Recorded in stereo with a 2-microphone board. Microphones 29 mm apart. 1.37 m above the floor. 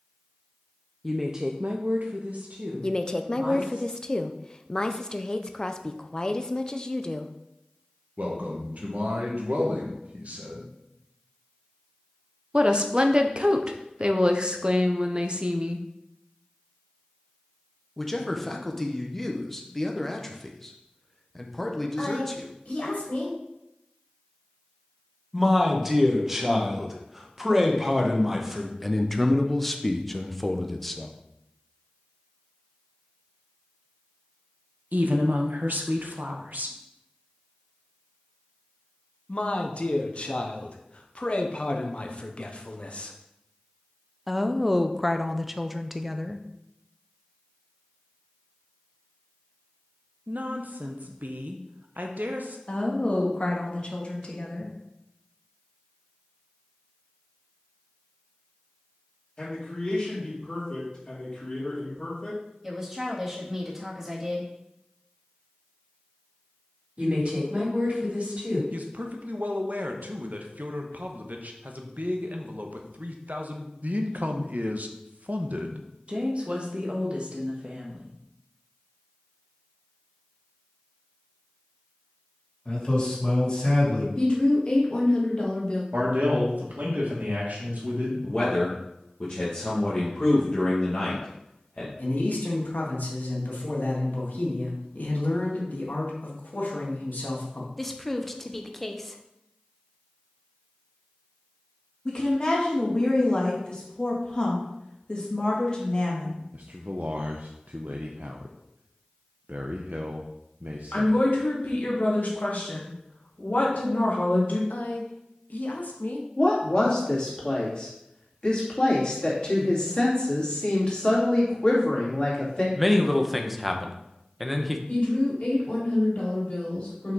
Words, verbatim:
You may take my word for this, too. You may take my, my word for this, too. My sister hates Crosby quite as much as you do. Welcome to my dwelling, he said. What a splendid coat, they will exclaim when they see me. Whichever faculty you use, the other atrophies, and partly deserts uh, you. He asked me. My dear child, pray pardon my for... An interminable speech unfolded itself. Even among her sweet flowers. My dear child, pray pardon my forgetfulness. Oh, cried all the children together. Nonsense, Bee. I dare... Oh, cried all the children together. And the creation be perfect, and the creator imperfect? It was childish of me to talk as I did. You may take my word for this, too. He is perfectly well aware, too, that Fyodor Pavlovich has a big envelope with three thousand... The income is funded. James was the oldest in the family. Athos smiled sadly. He drew eight one hundred dollar bills. Ardell, the plaintiff in the action, is within... Weather, which had somewhat improved during the night. In the eastern provinces, and before that in Bohemia, he had learned the art of quartering himself up. This proved to be the case. We can imagine the weary life this poor pump, this martyr to Mammon. Mister Villars to Lady Howard. Berry Hill, Mason. I'm going to repeat your brother's question. What did Norhala do? I... He asked me. What was this place? This place that to his senses seemed suddenly quivering like a thing. Many little things happened, and then he... He drew eight one hundred dollar bills from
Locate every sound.
1.0 s a woman speaking: 15° left (ahead or behind), 0.7 m; by 3.8 s 60° right (ahead or behind), 2.5 m
2.8 s a woman speaking: 30° left (ahead or behind), 0.6 m
8.2 s a man speaking: 55° right (ahead or behind), 1.6 m
12.5 s a woman speaking: 30° right (ahead or behind), 0.7 m
18.0 s a man speaking: 15° left (ahead or behind), 0.9 m
22.0 s a woman speaking: 55° left (ahead or behind), 3 m
25.3 s a man speaking: 5° right (ahead or behind), 1.3 m
28.8 s a man speaking: 10° left (ahead or behind), 0.8 m
34.9 s a woman speaking: 85° right, 1.0 m
39.3 s a man speaking: 50° left (ahead or behind), 0.9 m
44.3 s a woman speaking: centre (ahead or behind), 0.6 m
50.3 s a woman speaking: 80° right, 0.7 m
52.7 s a woman speaking: 50° left (ahead or behind), 1.4 m
59.4 s a man speaking: 35° left (ahead or behind), 2.5 m
62.6 s a woman speaking: 5° right (ahead or behind), 1.9 m
67.0 s a woman speaking: 55° right (ahead or behind), 3.5 m
68.7 s a man speaking: 70° right (ahead or behind), 1.0 m
73.8 s a man speaking: 60° right (ahead or behind), 0.8 m
76.1 s a woman speaking: 50° right (ahead or behind), 1.4 m
82.7 s a man speaking: 40° left (ahead or behind), 3.5 m
84.2 s a woman speaking: 40° left (ahead or behind), 1.8 m
85.9 s a man speaking: 80° right, 2.5 m
88.2 s a man speaking: 45° left (ahead or behind), 1.4 m
92.0 s a man speaking: 80° left, 1.7 m
97.8 s a woman speaking: 5° left (ahead or behind), 0.8 m
102.0 s a woman speaking: 40° left (ahead or behind), 2.5 m
106.5 s a man speaking: 70° right (ahead or behind), 0.6 m
110.9 s a woman speaking: 60° left (ahead or behind), 1.7 m
114.7 s a woman speaking: 75° left (ahead or behind), 1.2 m
116.4 s a woman speaking: 40° left (ahead or behind), 2.5 m
122.8 s a man speaking: centre (ahead or behind), 0.8 m
124.9 s a woman speaking: 45° left (ahead or behind), 3.5 m